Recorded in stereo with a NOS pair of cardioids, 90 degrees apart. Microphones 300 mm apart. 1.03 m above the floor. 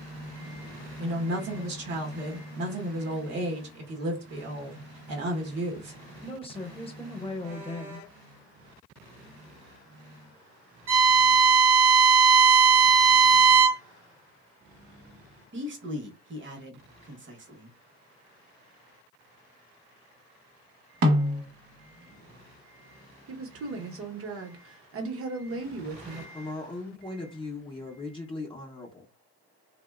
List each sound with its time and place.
1.0 s a woman speaking: 65° right, 1.1 m
6.2 s a woman speaking: 20° left, 0.9 m
10.9 s a violin: 60° right, 1.3 m
15.5 s a man speaking: 40° right, 0.9 m
21.0 s a snare drum: 55° right, 1.2 m
23.3 s a woman speaking: 50° right, 0.9 m
26.3 s a woman speaking: 15° left, 0.6 m